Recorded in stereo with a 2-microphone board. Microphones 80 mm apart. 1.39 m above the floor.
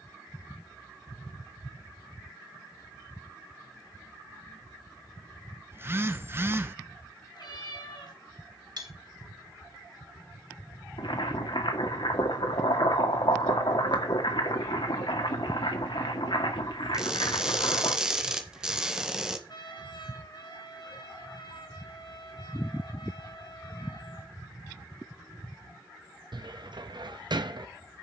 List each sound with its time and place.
5.7 s a phone buzzing: 30° right (ahead or behind), 0.9 m
7.4 s a cat meowing: 60° left (ahead or behind), 3.5 m
8.8 s cutlery clinking: 55° right (ahead or behind), 1.9 m
11.0 s boiling: 75° left (ahead or behind), 2.0 m
16.9 s crushing: 10° right (ahead or behind), 1.6 m
19.5 s a trumpet: 65° left (ahead or behind), 3 m
26.3 s a cupboard door: 65° right (ahead or behind), 1.0 m